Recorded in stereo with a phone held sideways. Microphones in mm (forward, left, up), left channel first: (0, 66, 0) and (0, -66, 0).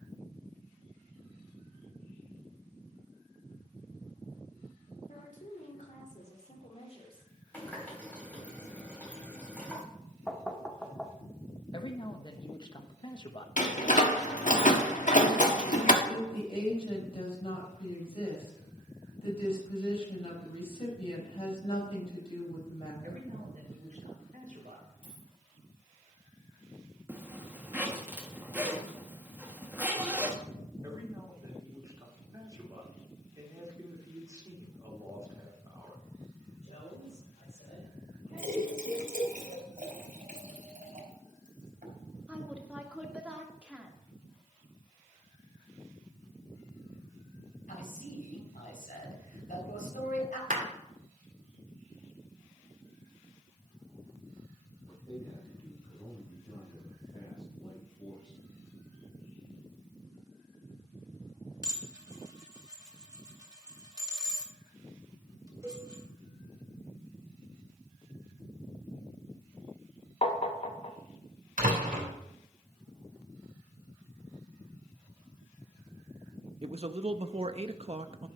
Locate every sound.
5.1 s a woman speaking: 70° left (ahead or behind), 2.5 m; by 7.3 s 40° left (ahead or behind), 2.5 m
7.5 s a running tap: 10° left (ahead or behind), 3 m
10.3 s knocking: 5° left (ahead or behind), 1.0 m
11.7 s a man speaking: 35° left (ahead or behind), 1.0 m
13.6 s a door slam: 65° left (ahead or behind), 1.3 m
16.0 s a woman speaking: 40° left (ahead or behind), 5 m
23.0 s a man speaking: 75° right (ahead or behind), 3.5 m
25.0 s a dropped coin: 35° left (ahead or behind), 4.5 m
27.1 s a zipper: 15° right (ahead or behind), 1.4 m
30.8 s a man speaking: 25° right (ahead or behind), 3 m
36.6 s a man speaking: 50° left (ahead or behind), 4.5 m
38.4 s a splash: 85° right, 3 m
42.3 s a woman speaking: 10° right (ahead or behind), 1.7 m
47.7 s a man speaking: 70° left (ahead or behind), 4.5 m
50.5 s a clap: 80° right, 2.5 m
54.8 s a man speaking: 30° left (ahead or behind), 4 m
61.6 s dishes clattering: 30° right (ahead or behind), 2.5 m
65.6 s a cowbell: 20° right (ahead or behind), 1.5 m
70.2 s tapping: 55° left (ahead or behind), 0.9 m
71.6 s a door slam: 85° right, 3 m
76.6 s a man speaking: 45° right (ahead or behind), 0.5 m